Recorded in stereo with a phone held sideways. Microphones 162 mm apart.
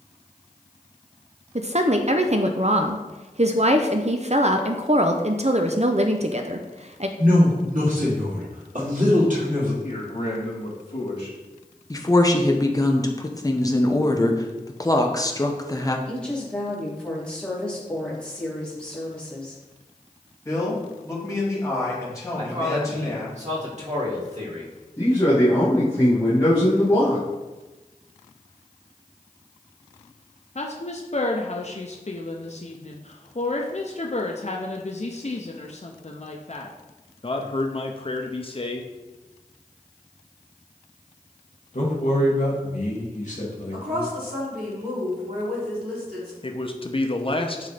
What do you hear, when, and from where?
1.6 s a woman speaking: 45° right (ahead or behind), 0.5 m
7.2 s a woman speaking: 60° right (ahead or behind), 3 m
9.8 s a man speaking: 40° left (ahead or behind), 3 m
11.9 s a woman speaking: 25° left (ahead or behind), 0.9 m
16.1 s a woman speaking: 5° left (ahead or behind), 2.5 m
20.4 s a man speaking: 20° left (ahead or behind), 3 m
22.4 s a man speaking: 50° right (ahead or behind), 2.5 m
25.0 s a man speaking: 20° left (ahead or behind), 2.0 m
30.6 s a woman speaking: 50° left (ahead or behind), 0.6 m
37.2 s a man speaking: 40° left (ahead or behind), 0.6 m
41.7 s a man speaking: 55° left (ahead or behind), 2 m
43.7 s a woman speaking: 75° right (ahead or behind), 3 m
46.4 s a man speaking: 35° left (ahead or behind), 0.7 m